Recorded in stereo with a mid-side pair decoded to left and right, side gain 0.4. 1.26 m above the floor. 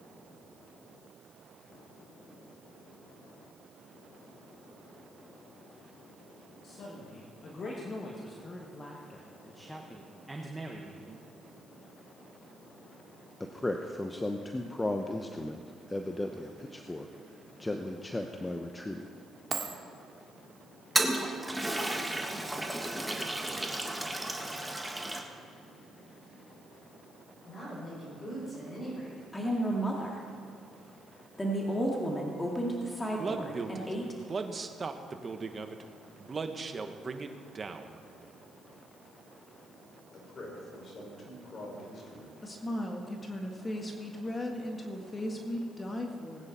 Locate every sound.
6.6 s a man speaking: 65° left, 2.5 m; by 11.3 s 35° right, 1.8 m
13.4 s a man speaking: 20° left, 0.9 m
19.5 s a dropped coin: 50° right, 1.7 m
20.9 s a toilet flushing: 5° right, 1.7 m
27.4 s a woman speaking: 45° left, 6.5 m
29.3 s a woman speaking: 20° left, 2 m
33.2 s a man speaking: 35° right, 1.4 m
40.1 s a man speaking: 50° left, 5.5 m
42.4 s a woman speaking: 30° left, 1.7 m